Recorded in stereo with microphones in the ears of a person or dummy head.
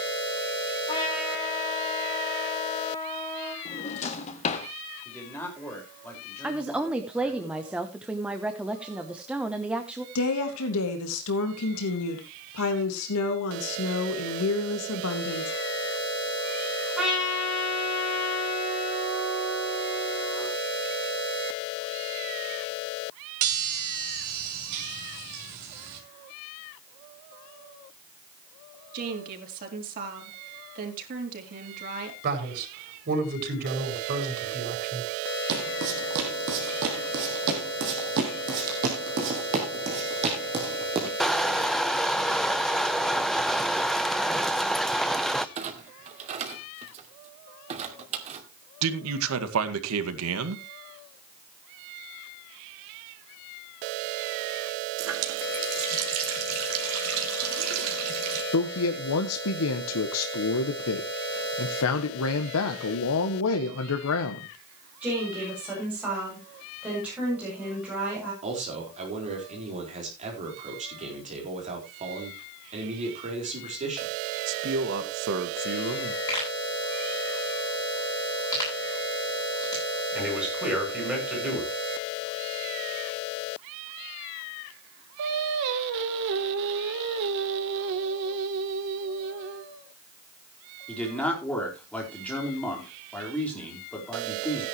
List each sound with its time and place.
0.9 s a trumpet: 25° left (ahead or behind), 7 m
3.6 s a drawer: 45° left (ahead or behind), 1.4 m
5.0 s a man speaking: 10° left (ahead or behind), 5 m
6.4 s a woman speaking: 5° right (ahead or behind), 0.8 m
10.2 s a woman speaking: 75° left (ahead or behind), 2 m
17.0 s a trumpet: 5° right (ahead or behind), 9.5 m
23.4 s a chime: 60° right (ahead or behind), 2.5 m
28.9 s a woman speaking: 45° right (ahead or behind), 3.5 m
32.2 s a man speaking: 50° right (ahead or behind), 5 m
35.5 s footsteps: 60° right (ahead or behind), 3 m; by 41.1 s 25° right (ahead or behind), 3 m
41.2 s crushing: 5° left (ahead or behind), 0.7 m
45.5 s a clunk: 30° right (ahead or behind), 2 m
48.8 s a man speaking: 75° right (ahead or behind), 1.9 m
55.0 s a running tap: 75° right (ahead or behind), 3 m
58.5 s a man speaking: 80° left, 1.3 m
65.0 s a woman speaking: 10° right (ahead or behind), 8 m
68.4 s a man speaking: 40° right (ahead or behind), 4.5 m
74.5 s a man speaking: 65° right (ahead or behind), 1.9 m
76.3 s a pop: 15° left (ahead or behind), 9 m
80.1 s a man speaking: 10° right (ahead or behind), 7.5 m
85.2 s singing: 55° right (ahead or behind), 1.0 m
90.9 s a man speaking: 5° left (ahead or behind), 4.5 m